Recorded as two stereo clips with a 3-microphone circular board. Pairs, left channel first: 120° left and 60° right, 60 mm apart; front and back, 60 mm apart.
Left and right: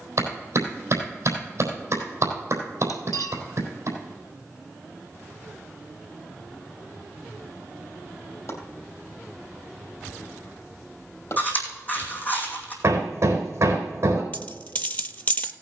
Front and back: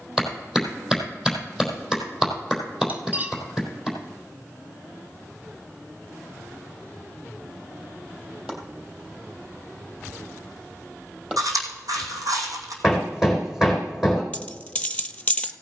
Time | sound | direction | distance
0.2 | a clap | 95° right | 3.5 m
2.9 | cutlery clinking | 120° left | 1.5 m
8.5 | chopping | 105° left | 3 m
11.4 | chewing | 175° left | 2.5 m
12.8 | hammering | 100° right | 4 m
14.3 | a dropped coin | 65° left | 0.6 m